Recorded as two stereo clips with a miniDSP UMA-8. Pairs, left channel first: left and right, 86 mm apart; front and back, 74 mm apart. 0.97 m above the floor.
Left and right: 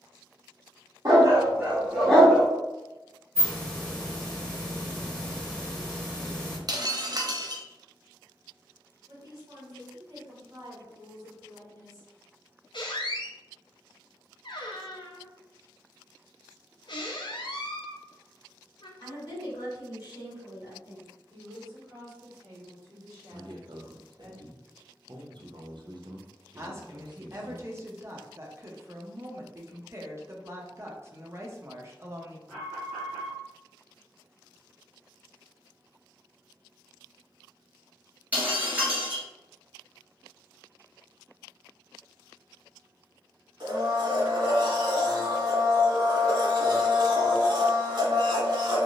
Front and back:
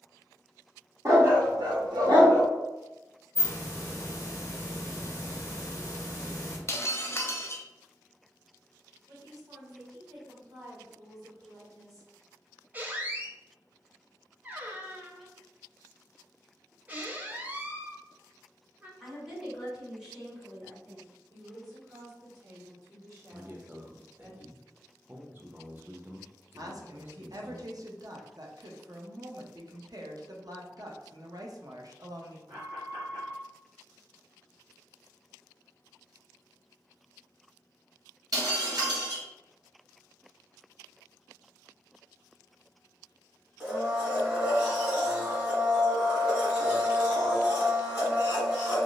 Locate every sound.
1.1 s a dog barking: 130° right, 1.0 m; by 2.5 s 165° left, 1.4 m
3.4 s a hiss: 15° left, 1.0 m
6.7 s breaking glass: 55° right, 0.5 m
9.1 s a woman speaking: 140° right, 1.6 m
12.7 s a squeak: 115° left, 0.5 m
19.0 s a woman speaking: 90° left, 1.7 m
21.3 s a woman speaking: 140° right, 1.7 m
23.3 s a man speaking: 115° right, 0.7 m
26.6 s a woman speaking: 150° right, 0.6 m
32.5 s an alarm: 170° right, 1.8 m
38.3 s breaking glass: 160° right, 1.7 m
43.6 s a blender: 120° right, 1.4 m